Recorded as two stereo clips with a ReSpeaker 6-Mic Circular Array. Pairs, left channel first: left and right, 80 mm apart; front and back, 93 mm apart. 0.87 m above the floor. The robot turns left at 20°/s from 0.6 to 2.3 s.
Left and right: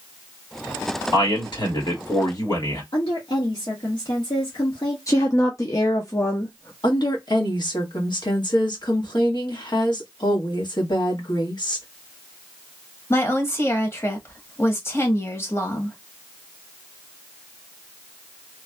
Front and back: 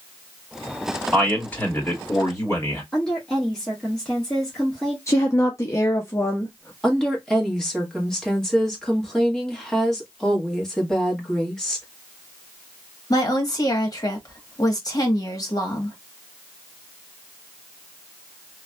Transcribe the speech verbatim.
I intended it for you any. Under any circumstances, complaint... She had not the air of one. Under any circumstances, complaining has always a bad grace. My own Sierra trip was ten years long.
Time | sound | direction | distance
1.1 | a man speaking | 80° left | 2.5 m
2.9 | a woman speaking | 85° left | 1.3 m
5.1 | a woman speaking | 50° left | 0.7 m
6.8 | a woman speaking | 85° left | 1.4 m
13.1 | a woman speaking | 40° left | 1.2 m